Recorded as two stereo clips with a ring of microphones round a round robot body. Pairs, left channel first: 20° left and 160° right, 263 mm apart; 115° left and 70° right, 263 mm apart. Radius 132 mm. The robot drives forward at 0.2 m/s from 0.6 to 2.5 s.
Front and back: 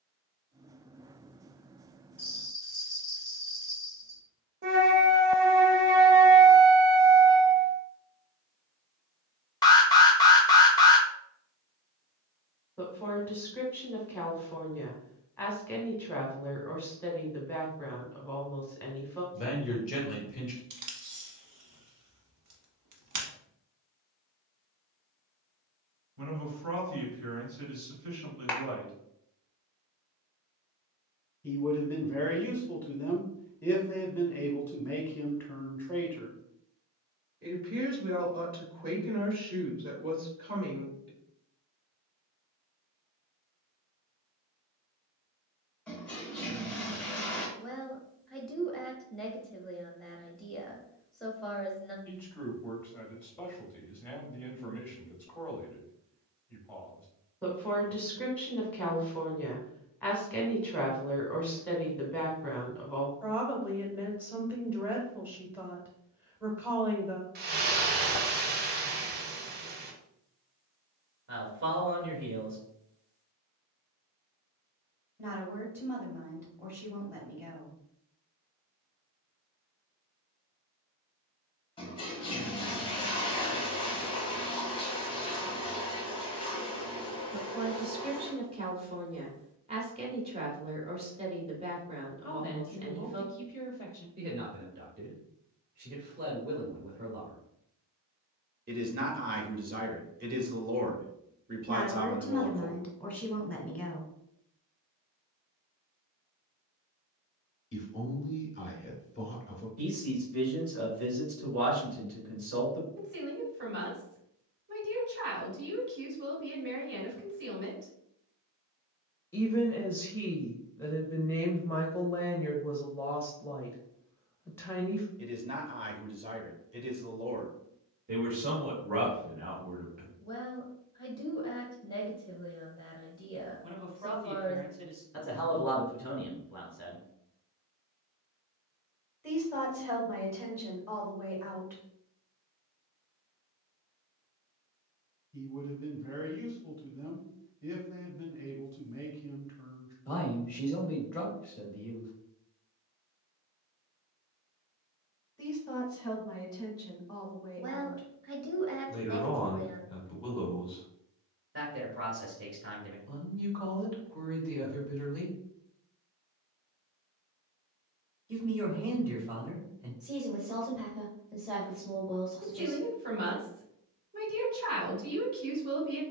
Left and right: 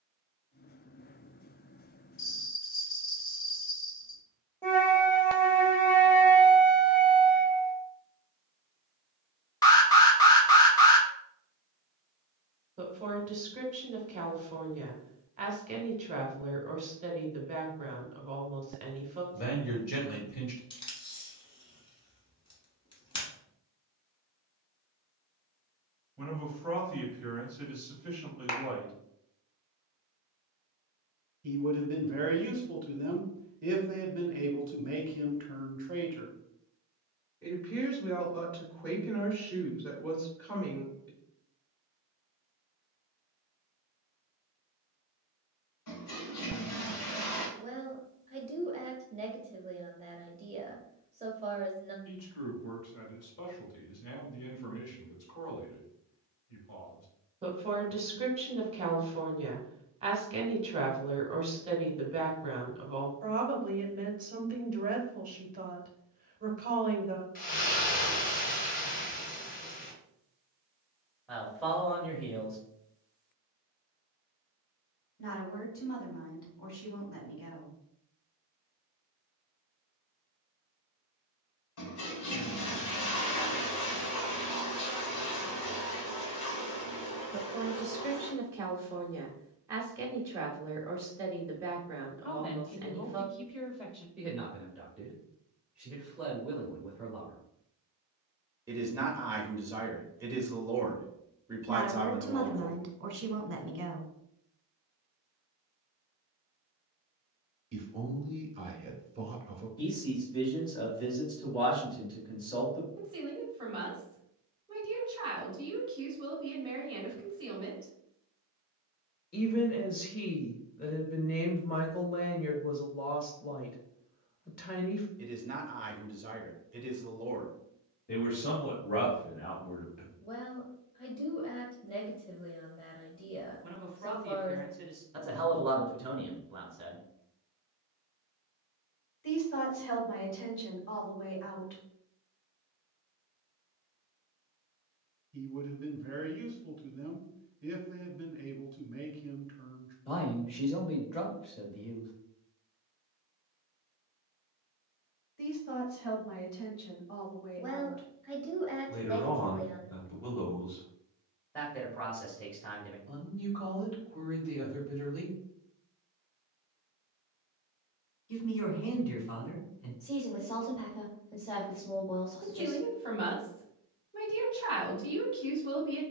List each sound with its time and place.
2.2 s a bell: 105° left, 1.1 m; by 4.2 s 110° left, 1.1 m
4.6 s a flute: 170° right, 0.9 m
9.6 s an alarm: 65° left, 0.5 m
12.8 s a woman speaking: 50° right, 0.9 m
19.3 s a man speaking: 75° left, 1.6 m
20.7 s tape being pulled: 175° right, 0.9 m
26.2 s a man speaking: 150° right, 1.9 m
28.5 s a clap: 100° left, 0.7 m
31.4 s a man speaking: 55° right, 0.9 m
37.4 s a woman speaking: 170° right, 1.6 m
45.9 s a toilet flushing: 110° left, 1.0 m
47.6 s a woman speaking: 65° right, 0.8 m
52.0 s a man speaking: 105° left, 1.3 m
57.4 s a woman speaking: 55° right, 1.1 m
63.2 s a woman speaking: 80° right, 1.0 m
67.3 s a splash: 160° left, 0.7 m
71.3 s a man speaking: 160° right, 1.5 m
75.2 s a woman speaking: 125° left, 1.9 m
81.8 s a toilet flushing: 95° left, 1.1 m
87.3 s a woman speaking: 135° right, 0.9 m
92.2 s a woman speaking: 85° left, 0.8 m
94.2 s a man speaking: 155° right, 1.2 m
98.7 s a man speaking: 140° right, 0.9 m
101.7 s a woman speaking: 55° right, 1.1 m
107.7 s a man speaking: 20° right, 1.0 m
109.8 s a man speaking: 175° right, 1.9 m
113.0 s a woman speaking: 135° right, 1.4 m
119.3 s a woman speaking: 95° left, 0.9 m
125.2 s a man speaking: 105° right, 1.0 m
128.1 s a man speaking: 160° left, 1.1 m
130.2 s a woman speaking: 75° left, 0.9 m
133.6 s a man speaking: 100° right, 1.0 m
135.1 s a man speaking: 50° right, 1.1 m
139.2 s a woman speaking: 125° left, 1.8 m
145.3 s a man speaking: 85° right, 1.1 m
150.1 s a man speaking: 95° left, 1.0 m
155.4 s a woman speaking: 90° left, 1.3 m
157.6 s a woman speaking: 150° right, 1.7 m
158.9 s a man speaking: 50° left, 0.9 m
161.5 s a man speaking: 170° right, 1.7 m
163.1 s a woman speaking: 165° left, 2.0 m
168.3 s a man speaking: 125° left, 1.4 m
170.0 s a woman speaking: 120° left, 1.2 m
172.4 s a woman speaking: 170° left, 1.6 m